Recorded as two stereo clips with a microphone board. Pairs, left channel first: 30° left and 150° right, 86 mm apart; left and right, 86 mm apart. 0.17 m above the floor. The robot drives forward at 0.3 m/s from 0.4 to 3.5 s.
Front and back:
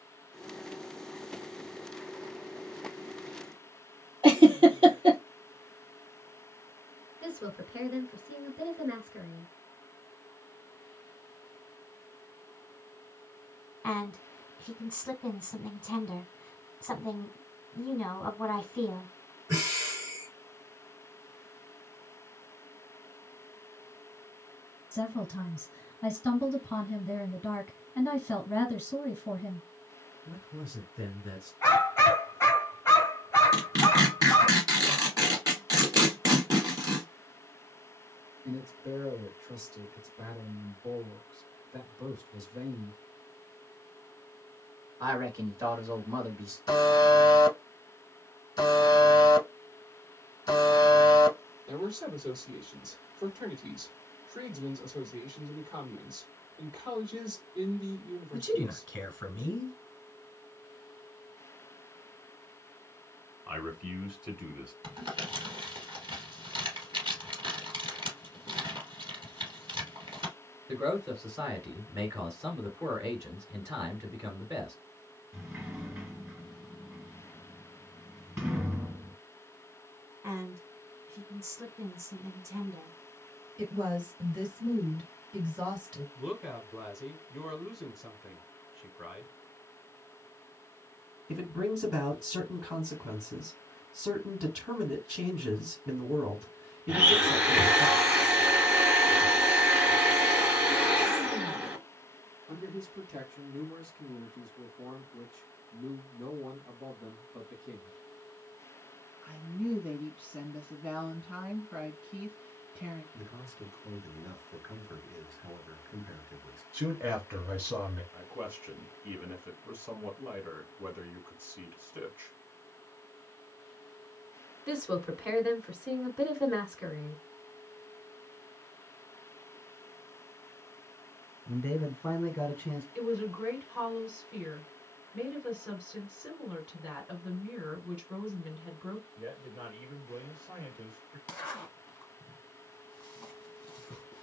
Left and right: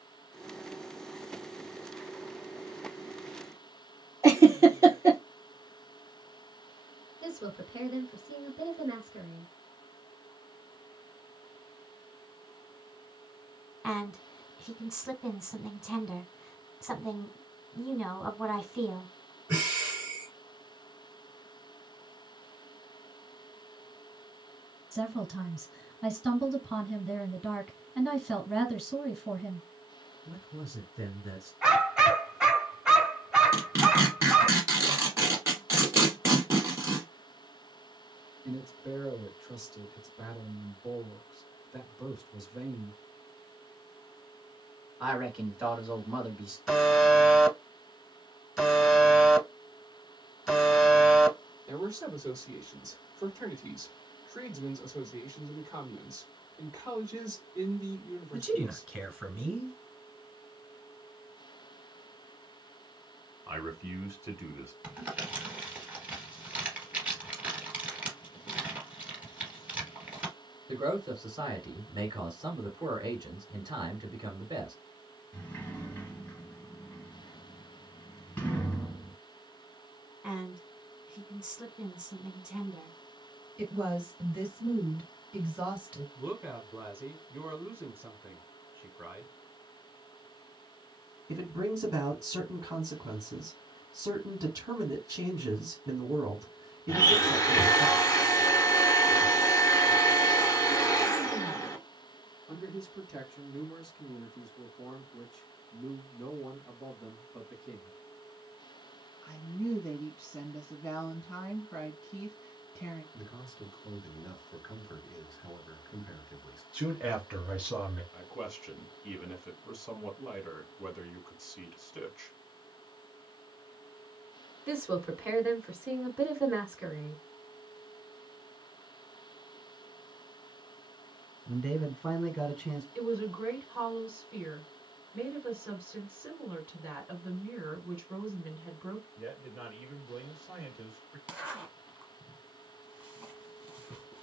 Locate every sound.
4.2 s a giggle: 145° right, 1.3 m
7.2 s a woman speaking: 90° right, 1.8 m
13.8 s a woman speaking: 15° right, 1.0 m
19.5 s breathing: 145° right, 1.9 m
24.9 s a woman speaking: 5° right, 1.3 m
30.2 s a man speaking: 95° right, 2 m
31.6 s a dog barking: 10° right, 0.6 m
33.5 s tearing paper: 140° right, 2 m
38.5 s a man speaking: 170° right, 1.8 m
45.0 s a man speaking: 165° right, 1.7 m
46.7 s a buzzer: straight ahead, 0.7 m
51.7 s a man speaking: 140° right, 1.7 m
58.3 s a man speaking: 15° right, 1.1 m
63.5 s a man speaking: 90° right, 1.5 m
64.8 s crumpling: 160° right, 2.5 m
70.7 s a man speaking: 105° right, 1.6 m
75.3 s a sliding door: 160° left, 2 m
80.2 s a woman speaking: 160° right, 1.2 m
83.6 s a woman speaking: 160° right, 2.5 m
86.2 s a woman speaking: 75° right, 1.1 m
91.3 s a man speaking: 85° right, 1.5 m
96.9 s a blender: 145° left, 1.6 m
102.5 s a man speaking: straight behind, 1.5 m
109.2 s a woman speaking: 140° left, 1.3 m
113.1 s a man speaking: 175° left, 1.9 m
116.7 s a man speaking: 145° right, 1.0 m
118.1 s a man speaking: 170° right, 1.1 m
124.7 s a woman speaking: 100° right, 1.1 m
131.5 s a man speaking: 20° left, 1.1 m
132.9 s a woman speaking: 100° right, 1.3 m
139.2 s a man speaking: 170° right, 2 m
141.3 s a zipper: 30° right, 1.2 m